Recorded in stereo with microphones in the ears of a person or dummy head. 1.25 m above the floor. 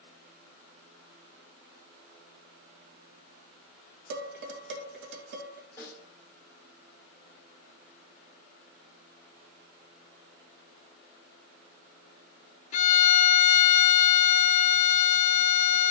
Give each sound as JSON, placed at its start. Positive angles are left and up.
{"t": 4.1, "sound": "dishes clattering", "side_deg": -70, "distance_m": 1.8}
{"t": 5.8, "sound": "a snare drum", "side_deg": 15, "distance_m": 5.0}
{"t": 12.7, "sound": "a violin", "side_deg": 40, "distance_m": 0.7}